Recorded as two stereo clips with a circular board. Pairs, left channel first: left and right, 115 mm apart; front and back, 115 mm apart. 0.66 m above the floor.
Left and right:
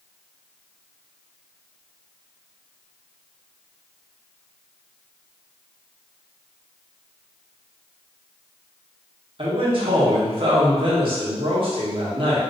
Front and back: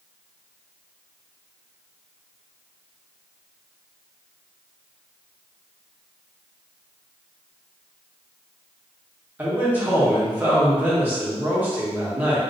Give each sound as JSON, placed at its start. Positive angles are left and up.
{"t": 9.4, "sound": "a man speaking", "azimuth_deg": -110, "distance_m": 1.0}